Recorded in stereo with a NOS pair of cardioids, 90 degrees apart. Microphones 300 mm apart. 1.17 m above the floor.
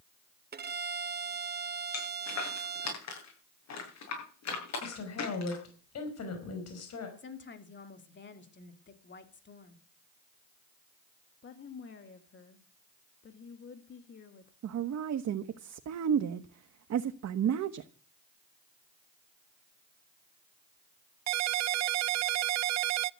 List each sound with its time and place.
0.5 s a violin: 35° right, 1.0 m
1.9 s footsteps: 65° left, 9 m
4.8 s a woman speaking: 60° left, 5.5 m
7.2 s a woman speaking: 40° left, 2.5 m
11.4 s a woman speaking: 45° left, 2.5 m
14.6 s a woman speaking: 60° right, 1.3 m
21.3 s a ringtone: 65° right, 0.5 m